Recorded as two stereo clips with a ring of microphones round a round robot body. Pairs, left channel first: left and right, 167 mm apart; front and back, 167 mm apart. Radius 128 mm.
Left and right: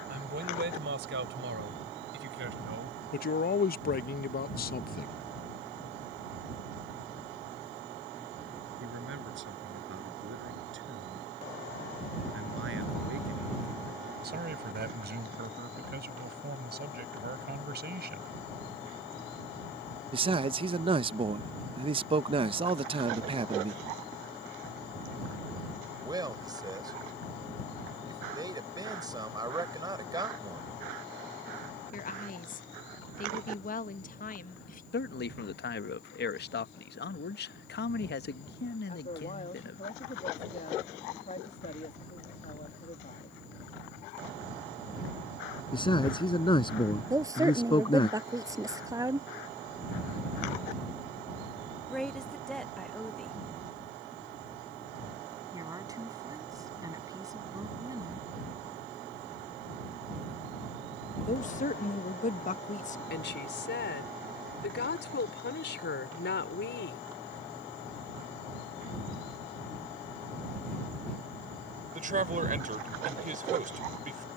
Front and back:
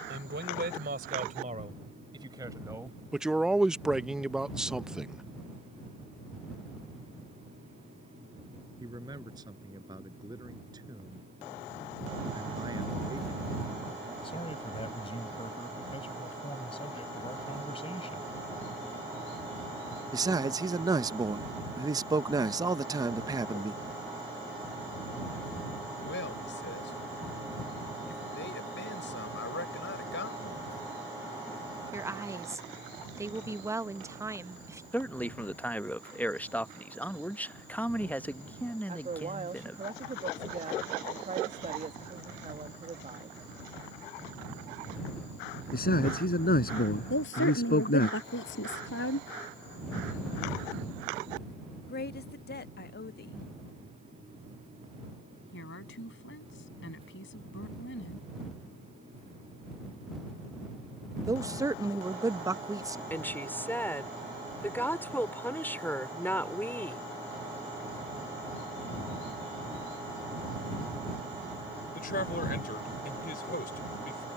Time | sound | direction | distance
0.1 | a man speaking | 140° right | ?
3.1 | a man speaking | 95° left | ?
8.8 | a man speaking | 105° right | ?
14.2 | a man speaking | 65° right | ?
20.1 | a man speaking | 125° right | ?
26.0 | a man speaking | 25° right | ?
31.9 | a woman speaking | 110° left | ?
34.9 | a man speaking | 80° left | ?
38.9 | a woman speaking | 140° left | ?
45.7 | a man speaking | 30° left | ?
47.1 | a woman speaking | 20° right | ?
51.9 | a woman speaking | 5° left | ?
55.5 | a woman speaking | 20° right | ?
61.3 | a woman speaking | 115° left | ?
63.1 | a woman speaking | 80° left | ?
71.9 | a man speaking | 50° right | ?